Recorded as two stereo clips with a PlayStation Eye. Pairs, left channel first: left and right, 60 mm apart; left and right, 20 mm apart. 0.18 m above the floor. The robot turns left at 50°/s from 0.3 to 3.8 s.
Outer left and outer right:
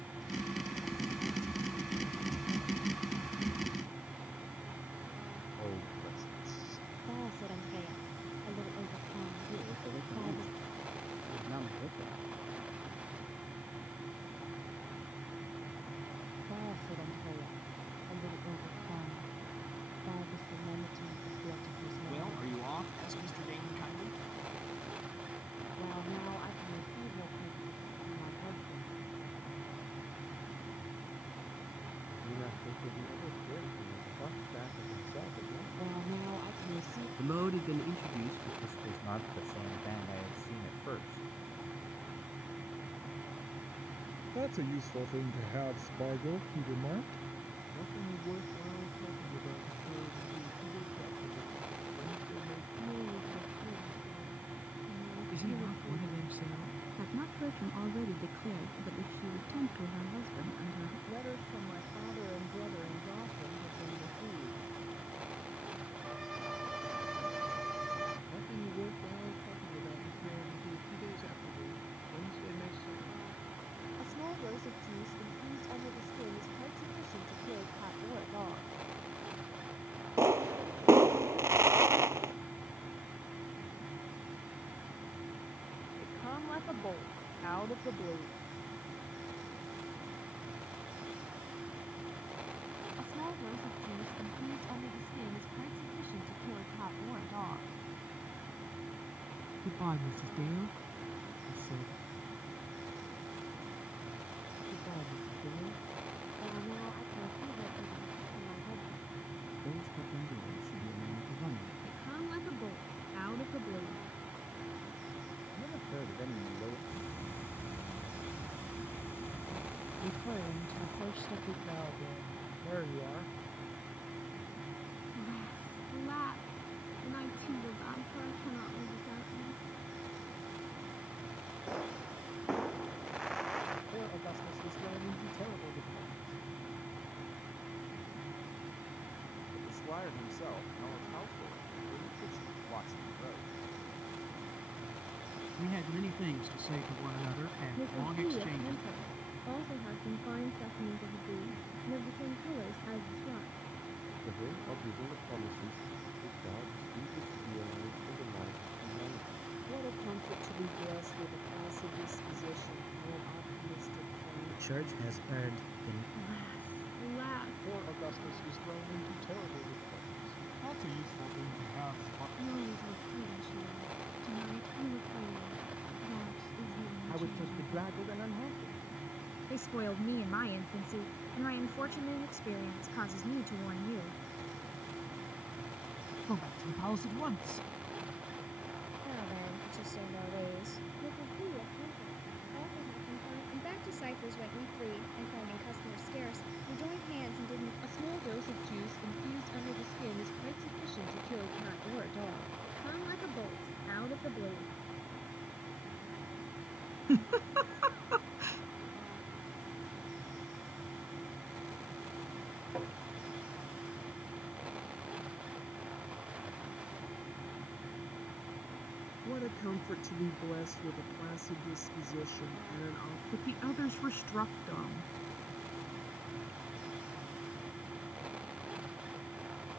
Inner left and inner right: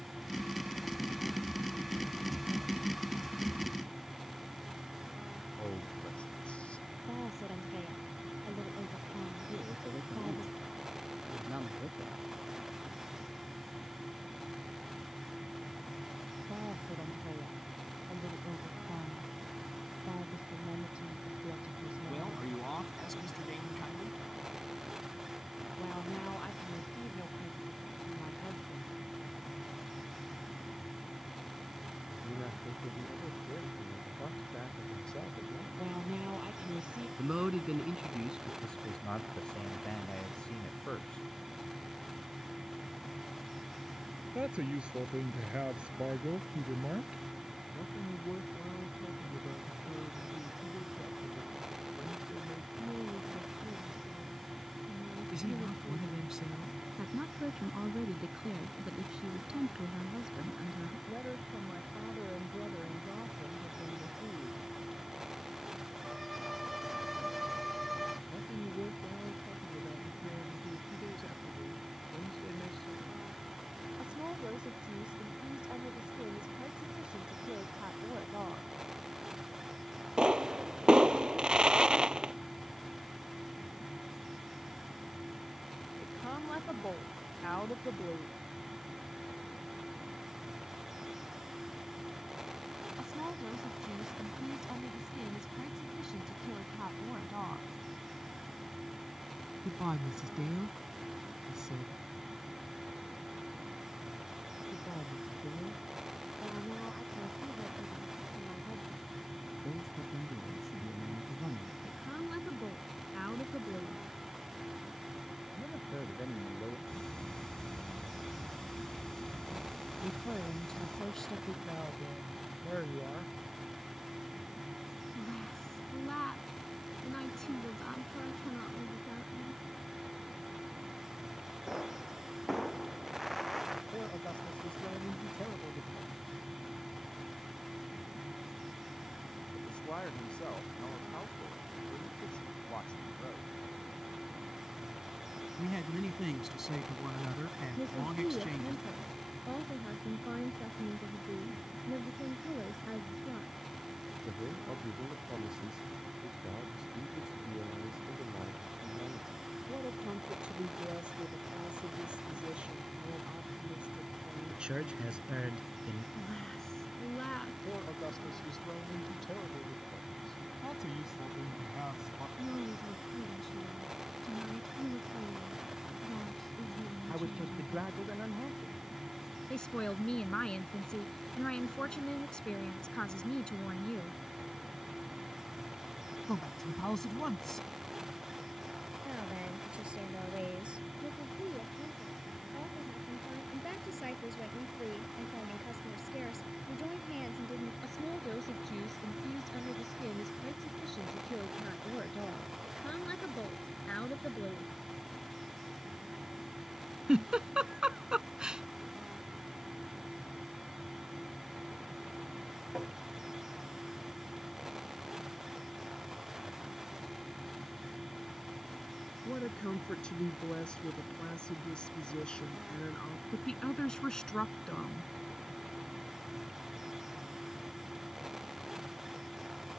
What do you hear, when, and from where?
5.6 s a man speaking: 75° left (ahead or behind)
7.1 s a woman speaking: 10° right (ahead or behind)
9.5 s a man speaking: 70° right (ahead or behind)
16.5 s a woman speaking: 75° right (ahead or behind)
22.1 s a man speaking: 10° left (ahead or behind)
25.8 s a woman speaking: 80° left
32.0 s a man speaking: 35° left (ahead or behind)
35.8 s a woman speaking: 70° right (ahead or behind)
37.2 s a man speaking: 45° right (ahead or behind)
38.6 s a man speaking: 50° left (ahead or behind)
44.3 s a man speaking: 65° right (ahead or behind)
47.7 s a man speaking: 40° left (ahead or behind)
52.8 s a woman speaking: 60° right (ahead or behind)
55.3 s a man speaking: 30° right (ahead or behind)
57.0 s a woman speaking: 40° right (ahead or behind)
61.1 s a woman speaking: 15° right (ahead or behind)
66.0 s a violin: 5° right (ahead or behind)
68.3 s a man speaking: 15° left (ahead or behind)
74.0 s a woman speaking: 55° right (ahead or behind)
80.2 s a pop: 50° right (ahead or behind)
86.0 s a woman speaking: 30° left (ahead or behind)
93.0 s a woman speaking: 30° right (ahead or behind)
99.7 s a woman speaking: 35° right (ahead or behind)
104.7 s a woman speaking: 75° left (ahead or behind)
106.4 s a woman speaking: 30° left (ahead or behind)
109.6 s a man speaking: 5° right (ahead or behind)
111.8 s a woman speaking: 5° right (ahead or behind)
115.5 s a woman speaking: 30° left (ahead or behind)
116.9 s ticking: 40° left (ahead or behind)
120.0 s a woman speaking: 25° left (ahead or behind)
121.7 s a man speaking: 5° left (ahead or behind)
125.2 s a woman speaking: 25° left (ahead or behind)
131.7 s a pop: centre (ahead or behind)
133.9 s a man speaking: 75° left (ahead or behind)
139.6 s a man speaking: 60° left (ahead or behind)
145.6 s a man speaking: 25° right (ahead or behind)
147.8 s a woman speaking: 10° right (ahead or behind)
154.2 s a man speaking: 30° right (ahead or behind)
159.7 s a woman speaking: 75° right (ahead or behind)
164.5 s a man speaking: 55° right (ahead or behind)
166.2 s a woman speaking: 30° left (ahead or behind)
167.7 s a man speaking: 20° left (ahead or behind)
170.6 s a man speaking: 20° right (ahead or behind)
172.4 s a woman speaking: 10° left (ahead or behind)
177.1 s a man speaking: 50° right (ahead or behind)
179.5 s a woman speaking: 45° left (ahead or behind)
186.3 s a man speaking: 20° left (ahead or behind)
189.1 s a woman speaking: 70° right (ahead or behind)
191.0 s a woman speaking: 45° right (ahead or behind)
193.5 s a woman speaking: 5° right (ahead or behind)
197.8 s a woman speaking: 10° left (ahead or behind)
202.6 s a woman speaking: 55° left (ahead or behind)
207.1 s a giggle: 50° right (ahead or behind)
212.8 s tapping: 10° right (ahead or behind)
219.2 s a woman speaking: 55° left (ahead or behind)
223.3 s a woman speaking: 40° left (ahead or behind)